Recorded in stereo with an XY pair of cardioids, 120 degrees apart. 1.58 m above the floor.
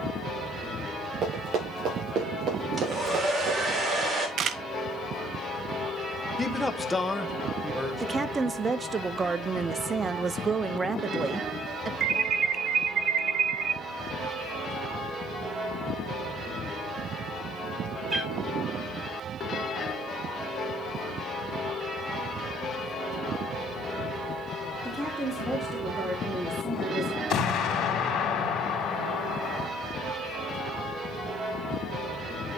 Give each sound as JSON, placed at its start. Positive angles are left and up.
{"t": 1.2, "sound": "running footsteps", "azimuth_deg": -65, "distance_m": 6.5}
{"t": 2.8, "sound": "a hair dryer", "azimuth_deg": -30, "distance_m": 3.5}
{"t": 4.4, "sound": "a camera shutter", "azimuth_deg": -55, "distance_m": 0.8}
{"t": 6.4, "sound": "a man speaking", "azimuth_deg": 10, "distance_m": 1.2}
{"t": 8.0, "sound": "a woman speaking", "azimuth_deg": -25, "distance_m": 0.8}
{"t": 12.0, "sound": "an alarm", "azimuth_deg": -50, "distance_m": 0.7}
{"t": 18.1, "sound": "a cat meowing", "azimuth_deg": -25, "distance_m": 3.5}
{"t": 24.8, "sound": "a woman speaking", "azimuth_deg": -10, "distance_m": 3.0}
{"t": 27.3, "sound": "an explosion", "azimuth_deg": 70, "distance_m": 3.0}